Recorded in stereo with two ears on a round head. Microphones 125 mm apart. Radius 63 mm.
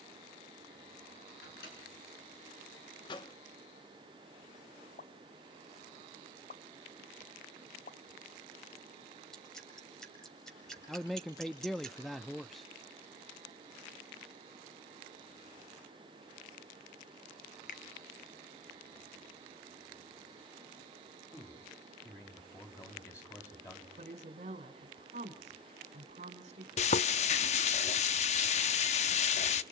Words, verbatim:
I would make him pay dearly for that horse. Hearing the foregoing discourse of Don, but Isabella has promised and promised before.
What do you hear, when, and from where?
1.4 s a microwave: 80° left, 7.5 m
3.0 s a microwave: 35° left (ahead or behind), 0.8 m
5.0 s a pop: 60° left (ahead or behind), 0.9 m
9.3 s dripping: 5° left (ahead or behind), 7.5 m
10.9 s a man speaking: centre (ahead or behind), 0.6 m
17.7 s a finger snap: 60° left (ahead or behind), 1.1 m
21.3 s a man speaking: 20° left (ahead or behind), 4.5 m
24.0 s a woman speaking: 50° right (ahead or behind), 3.5 m
26.8 s frying: 50° left (ahead or behind), 0.7 m